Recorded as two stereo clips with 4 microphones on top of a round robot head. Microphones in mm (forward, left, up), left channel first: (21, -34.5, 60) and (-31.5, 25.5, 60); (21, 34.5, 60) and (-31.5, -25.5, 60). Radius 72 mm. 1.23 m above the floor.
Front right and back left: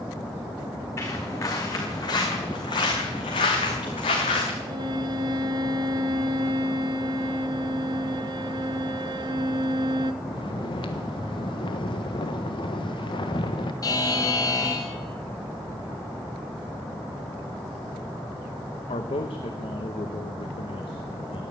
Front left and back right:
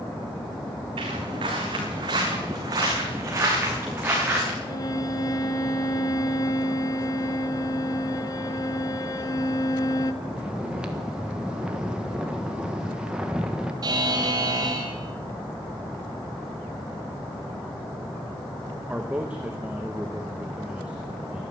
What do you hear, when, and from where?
1.0 s footsteps: 105° right, 4.5 m; by 4.5 s 55° right, 5 m
4.6 s a violin: 95° left, 0.9 m
10.2 s snoring: 50° right, 1.5 m
13.8 s a buzzer: 90° right, 3 m
18.9 s a man speaking: 55° right, 1.1 m